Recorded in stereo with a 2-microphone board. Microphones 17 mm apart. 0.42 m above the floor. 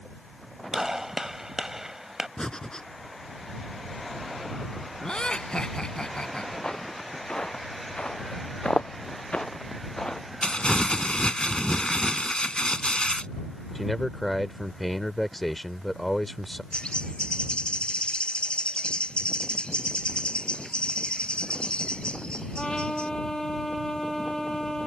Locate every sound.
0.7 s a gunshot: 30° right (ahead or behind)
2.4 s breathing: 50° left (ahead or behind)
5.0 s laughter: 55° left (ahead or behind)
6.6 s footsteps: 45° left (ahead or behind); by 10.2 s 50° left (ahead or behind)
10.4 s crumpling: 75° left (ahead or behind)
13.8 s a man speaking: 15° left (ahead or behind)
16.7 s a bird: 75° left (ahead or behind)
22.6 s a trumpet: 50° left (ahead or behind)